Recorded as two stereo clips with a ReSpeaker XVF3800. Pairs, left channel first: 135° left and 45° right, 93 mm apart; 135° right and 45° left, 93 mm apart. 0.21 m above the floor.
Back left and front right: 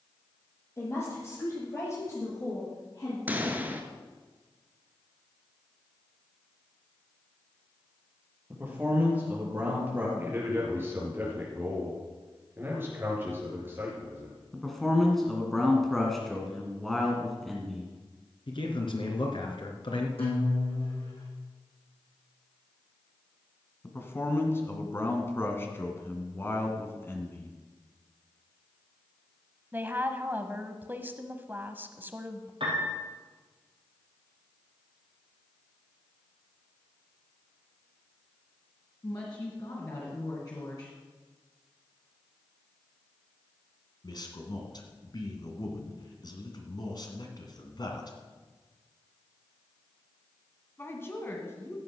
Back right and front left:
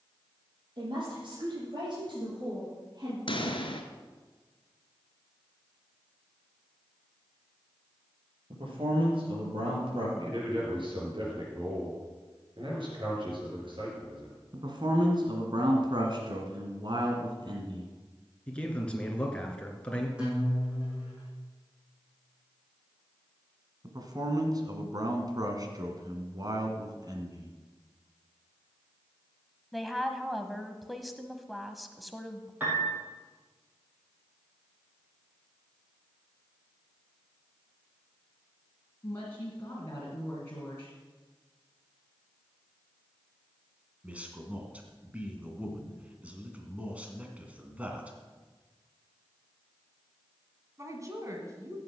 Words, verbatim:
They must have scooted right into the hole, heading for it. The performance of a brown trout. He hit it with some definite goal, and I was conscious of excitement as it. The performance of a brown thrush drove him wild with envy. He gave them to me to look after, but I... The performance of a brown thrush drove him wild with envy. They had, however, placed in the flask a sort of... Much you thought about it, Lord George. Miss Grammont, being a woman, is a little more selective than that. By George, you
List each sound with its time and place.
0.8 s a woman speaking: 80° left, 5.5 m; by 3.2 s 90° left, 4.5 m
3.3 s a pop: 115° right, 1.5 m
8.5 s a man speaking: 25° left, 4.5 m
10.2 s a man speaking: 20° left, 4.5 m
14.5 s a man speaking: 50° left, 1.9 m
18.5 s a man speaking: 150° left, 2.5 m
20.2 s a guitar: 125° left, 5 m
23.8 s a man speaking: 75° left, 2.0 m
29.7 s a woman speaking: 45° right, 1.0 m
32.6 s a piano: 25° right, 4 m
39.0 s a woman speaking: 170° left, 2.5 m
44.0 s a man speaking: 115° left, 2 m
50.8 s a woman speaking: 80° left, 2 m